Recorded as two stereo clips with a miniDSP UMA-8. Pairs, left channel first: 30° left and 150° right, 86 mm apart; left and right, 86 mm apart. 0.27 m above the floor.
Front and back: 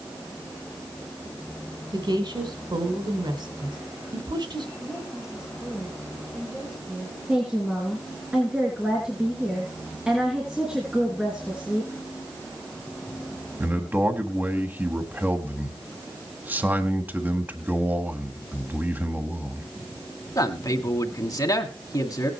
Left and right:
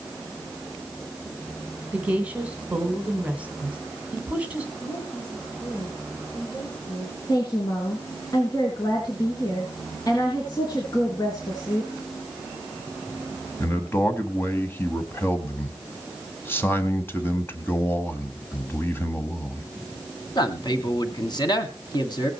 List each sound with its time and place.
1.9 s a woman speaking: 160° right, 1.9 m
4.8 s a woman speaking: 125° left, 9.5 m
7.3 s a woman speaking: 130° left, 4.5 m
13.6 s a man speaking: 145° left, 1.4 m
20.4 s a man speaking: 70° left, 2 m